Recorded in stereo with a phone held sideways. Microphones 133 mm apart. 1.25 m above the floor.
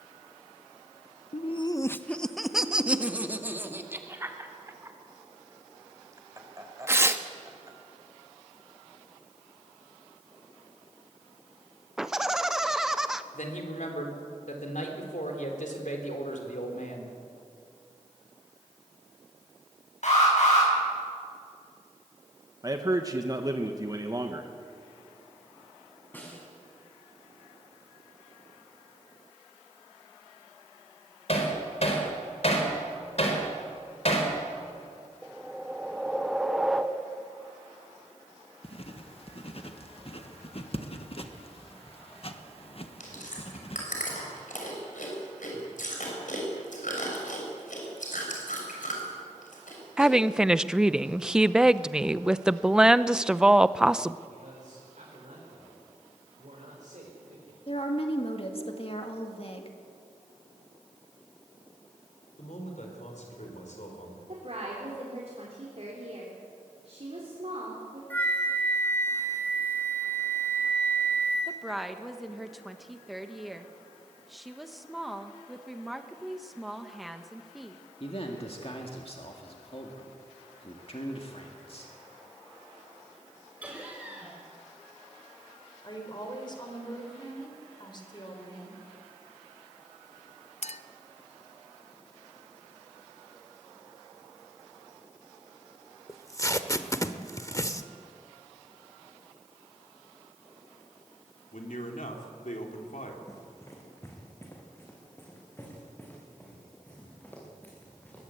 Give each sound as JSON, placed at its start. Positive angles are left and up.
{"t": 1.3, "sound": "laughter", "side_deg": 60, "distance_m": 0.6}
{"t": 6.9, "sound": "tearing paper", "side_deg": -20, "distance_m": 1.1}
{"t": 12.0, "sound": "laughter", "side_deg": -5, "distance_m": 0.7}
{"t": 13.3, "sound": "a man speaking", "side_deg": 75, "distance_m": 4.0}
{"t": 20.0, "sound": "an alarm", "side_deg": 65, "distance_m": 10.0}
{"t": 22.6, "sound": "a man speaking", "side_deg": -30, "distance_m": 1.3}
{"t": 26.1, "sound": "a snare drum", "side_deg": 15, "distance_m": 6.5}
{"t": 31.3, "sound": "hammering", "side_deg": 55, "distance_m": 4.0}
{"t": 35.2, "sound": "a whoosh", "side_deg": -5, "distance_m": 0.8}
{"t": 38.6, "sound": "writing", "side_deg": 45, "distance_m": 1.5}
{"t": 43.0, "sound": "chewing", "side_deg": 85, "distance_m": 6.0}
{"t": 50.0, "sound": "a woman speaking", "side_deg": -5, "distance_m": 0.5}
{"t": 54.3, "sound": "a man speaking", "side_deg": -65, "distance_m": 5.0}
{"t": 57.7, "sound": "a woman speaking", "side_deg": 45, "distance_m": 2.0}
{"t": 62.4, "sound": "a man speaking", "side_deg": 65, "distance_m": 5.5}
{"t": 64.3, "sound": "a woman speaking", "side_deg": -55, "distance_m": 3.5}
{"t": 68.1, "sound": "a flute", "side_deg": 15, "distance_m": 3.0}
{"t": 71.5, "sound": "a woman speaking", "side_deg": 0, "distance_m": 1.6}
{"t": 78.0, "sound": "a man speaking", "side_deg": 50, "distance_m": 2.0}
{"t": 83.6, "sound": "laughter", "side_deg": -10, "distance_m": 5.5}
{"t": 85.8, "sound": "a woman speaking", "side_deg": 35, "distance_m": 4.0}
{"t": 90.6, "sound": "a clink", "side_deg": 55, "distance_m": 0.8}
{"t": 96.1, "sound": "tape being pulled", "side_deg": 25, "distance_m": 1.0}
{"t": 101.5, "sound": "a man speaking", "side_deg": 80, "distance_m": 3.0}
{"t": 103.3, "sound": "running footsteps", "side_deg": 25, "distance_m": 4.0}